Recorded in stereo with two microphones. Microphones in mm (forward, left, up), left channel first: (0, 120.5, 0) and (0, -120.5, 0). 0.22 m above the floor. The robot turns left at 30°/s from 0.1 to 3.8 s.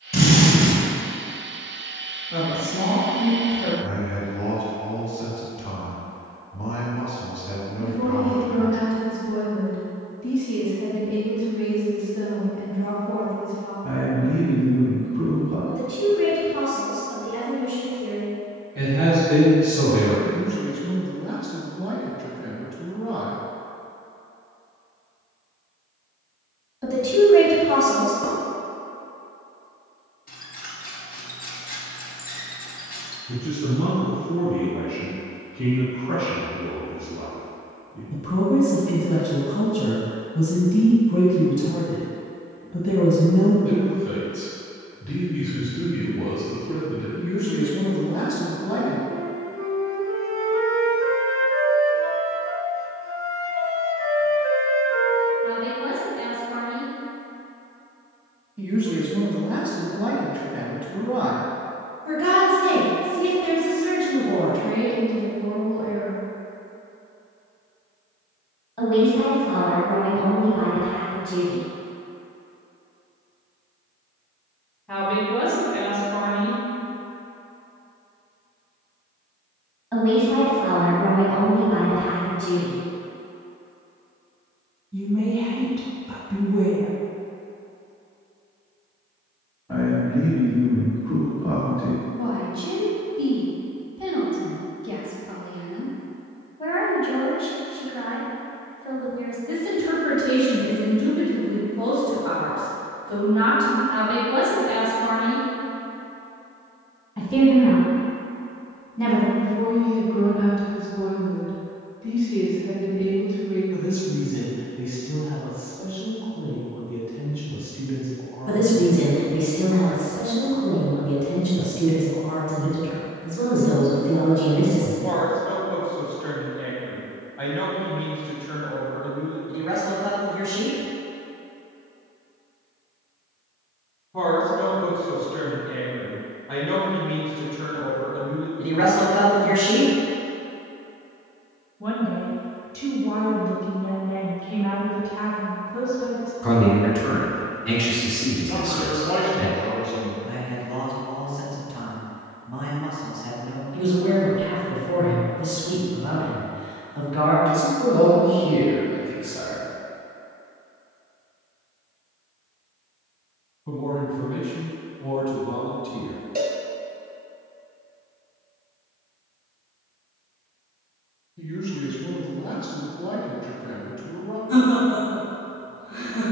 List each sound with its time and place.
0.1 s a drill: 35° left (ahead or behind), 1.0 m
2.3 s a woman speaking: 95° right, 1.6 m; by 3.7 s 140° right, 1.6 m
3.8 s a man speaking: 30° left (ahead or behind), 1.3 m
7.8 s a woman speaking: 35° left (ahead or behind), 1.4 m
13.8 s a man speaking: 30° right (ahead or behind), 1.8 m
15.7 s a woman speaking: 35° right (ahead or behind), 1.8 m
18.8 s a man speaking: 25° right (ahead or behind), 1.7 m
20.2 s a man speaking: centre (ahead or behind), 1.0 m
26.8 s a woman speaking: 15° right (ahead or behind), 1.2 m
28.2 s a pop: 20° left (ahead or behind), 1.3 m
30.3 s a squeak: 35° left (ahead or behind), 0.6 m
33.3 s a man speaking: 10° right (ahead or behind), 1.8 m
38.1 s a woman speaking: 30° left (ahead or behind), 1.3 m
43.6 s a man speaking: 10° left (ahead or behind), 1.8 m
47.2 s a man speaking: 15° left (ahead or behind), 1.7 m
49.1 s a flute: 60° right (ahead or behind), 0.7 m
55.4 s a woman speaking: 10° right (ahead or behind), 1.5 m
58.6 s a man speaking: 5° right (ahead or behind), 1.1 m
62.0 s a woman speaking: 25° right (ahead or behind), 1.2 m
64.5 s a woman speaking: 15° right (ahead or behind), 1.3 m
68.8 s a woman speaking: 20° left (ahead or behind), 1.1 m
74.9 s a woman speaking: 5° left (ahead or behind), 1.7 m
79.9 s a woman speaking: 5° left (ahead or behind), 1.1 m
84.9 s a woman speaking: 15° right (ahead or behind), 1.9 m
89.7 s a man speaking: 5° right (ahead or behind), 1.1 m
92.1 s a woman speaking: 20° right (ahead or behind), 1.0 m
96.6 s a woman speaking: 20° left (ahead or behind), 1.1 m
99.5 s a woman speaking: 20° right (ahead or behind), 1.4 m
103.9 s a woman speaking: 20° right (ahead or behind), 1.7 m
107.2 s a woman speaking: 20° left (ahead or behind), 1.3 m
109.3 s a woman speaking: 25° left (ahead or behind), 1.1 m
113.7 s a woman speaking: 10° left (ahead or behind), 1.2 m
118.5 s a woman speaking: 30° left (ahead or behind), 1.6 m
125.0 s a woman speaking: 10° left (ahead or behind), 1.0 m
129.5 s a man speaking: 15° right (ahead or behind), 1.0 m
134.1 s a woman speaking: 5° left (ahead or behind), 1.3 m
138.6 s a man speaking: 35° right (ahead or behind), 1.3 m
141.8 s a woman speaking: 15° left (ahead or behind), 1.1 m
146.4 s a man speaking: 5° left (ahead or behind), 1.4 m
148.5 s a man speaking: 30° left (ahead or behind), 1.1 m
150.2 s a man speaking: 5° right (ahead or behind), 1.4 m
153.7 s a man speaking: 30° right (ahead or behind), 1.4 m
157.4 s a man speaking: 25° right (ahead or behind), 1.6 m
163.7 s a man speaking: 25° left (ahead or behind), 1.3 m
166.3 s a cowbell: 35° right (ahead or behind), 0.9 m
171.4 s a man speaking: 20° left (ahead or behind), 1.0 m
174.5 s laughter: 15° left (ahead or behind), 1.4 m